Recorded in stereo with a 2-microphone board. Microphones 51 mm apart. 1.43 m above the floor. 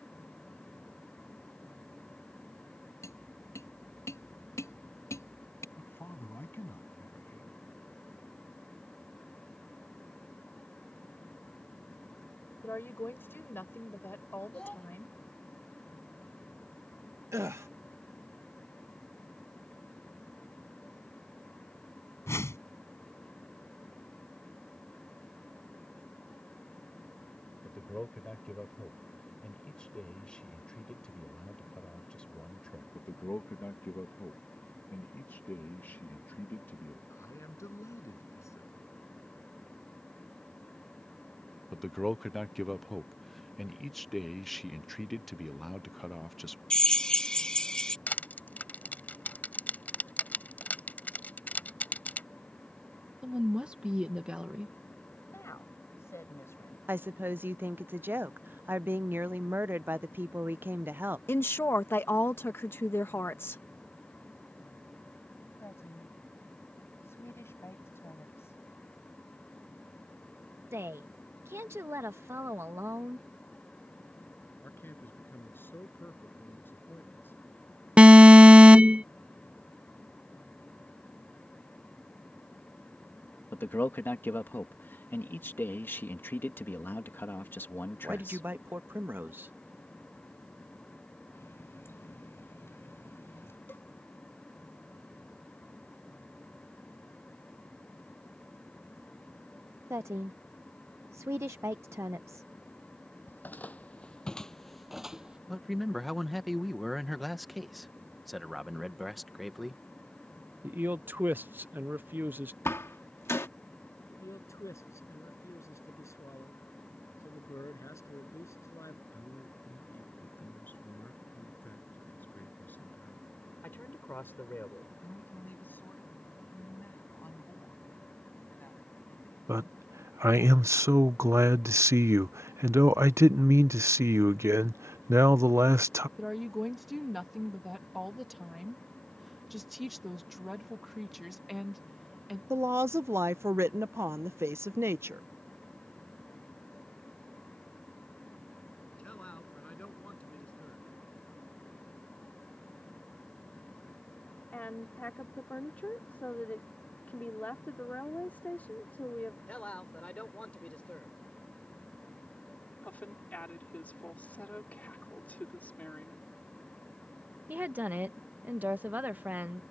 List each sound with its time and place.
3.0 s tapping: 80° left
5.8 s a man speaking: 45° left (ahead or behind)
12.6 s a woman speaking: 45° left (ahead or behind)
14.5 s a child speaking: 20° left (ahead or behind)
17.3 s a gasp: 80° right
22.3 s a whoosh: 70° left (ahead or behind)
27.6 s a man speaking: 20° left (ahead or behind)
33.0 s a man speaking: 50° left (ahead or behind)
37.1 s a man speaking: 85° left
41.7 s a man speaking: centre (ahead or behind)
46.7 s a drill: 20° left (ahead or behind)
48.1 s crushing: 30° left (ahead or behind)
53.2 s a woman speaking: 25° right (ahead or behind)
55.3 s a woman speaking: 65° left (ahead or behind)
56.9 s a woman speaking: 50° right (ahead or behind)
61.3 s a woman speaking: 55° left (ahead or behind)
65.6 s a woman speaking: 55° left (ahead or behind)
70.7 s a woman speaking: 65° right (ahead or behind)
74.6 s a man speaking: 45° left (ahead or behind)
78.0 s an alarm: 20° right (ahead or behind)
83.5 s a man speaking: 50° left (ahead or behind)
88.0 s a man speaking: 45° right (ahead or behind)
91.3 s a running tap: 55° left (ahead or behind)
93.7 s a cowbell: 50° left (ahead or behind)
99.9 s a woman speaking: 70° right (ahead or behind)
103.3 s footsteps: 45° left (ahead or behind); by 105.4 s 20° right (ahead or behind)
105.5 s a man speaking: 5° right (ahead or behind)
110.6 s a man speaking: 45° right (ahead or behind)
112.7 s a door slam: 65° left (ahead or behind)
114.1 s a man speaking: 90° left
119.1 s a man speaking: 40° left (ahead or behind)
123.6 s a man speaking: 40° left (ahead or behind)
125.0 s a woman speaking: 40° left (ahead or behind)
129.5 s a man speaking: 70° right (ahead or behind)
136.2 s a woman speaking: 5° right (ahead or behind)
142.5 s a woman speaking: 60° right (ahead or behind)
149.0 s a man speaking: 30° left (ahead or behind)
154.5 s a woman speaking: 40° left (ahead or behind)
159.5 s a man speaking: 30° left (ahead or behind)
162.8 s a woman speaking: 35° left (ahead or behind)
167.5 s a woman speaking: 35° right (ahead or behind)